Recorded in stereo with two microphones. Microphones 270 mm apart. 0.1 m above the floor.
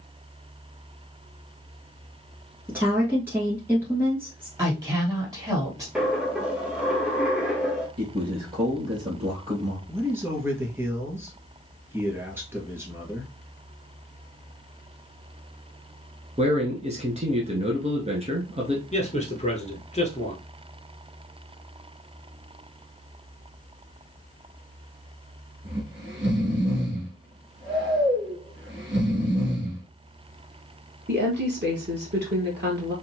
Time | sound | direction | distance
2.7 | a woman speaking | 5° right (ahead or behind) | 1.5 m
4.6 | a woman speaking | 10° right (ahead or behind) | 2 m
6.0 | a dropped coin | 5° right (ahead or behind) | 1.2 m
8.0 | a man speaking | 30° right (ahead or behind) | 2.5 m
9.9 | a man speaking | 10° right (ahead or behind) | 1.4 m
16.4 | a man speaking | 25° right (ahead or behind) | 1.1 m
18.9 | a man speaking | 25° left (ahead or behind) | 1.3 m
25.6 | snoring | 45° right (ahead or behind) | 1.5 m
31.1 | a woman speaking | 40° right (ahead or behind) | 2 m